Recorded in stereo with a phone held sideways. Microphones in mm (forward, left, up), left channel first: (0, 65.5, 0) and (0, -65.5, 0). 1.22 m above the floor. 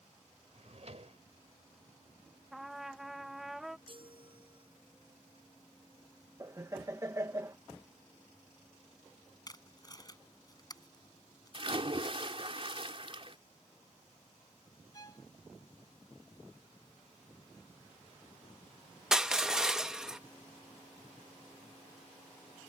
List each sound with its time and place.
0.5 s a drawer: 55° right (ahead or behind)
2.5 s a trumpet: centre (ahead or behind)
3.9 s a chime: 40° right (ahead or behind)
6.4 s laughter: 25° right (ahead or behind)
9.5 s tape being pulled: 30° left (ahead or behind)
11.5 s a splash: 45° right (ahead or behind)
14.9 s a violin: 30° left (ahead or behind)
19.1 s crushing: 5° right (ahead or behind)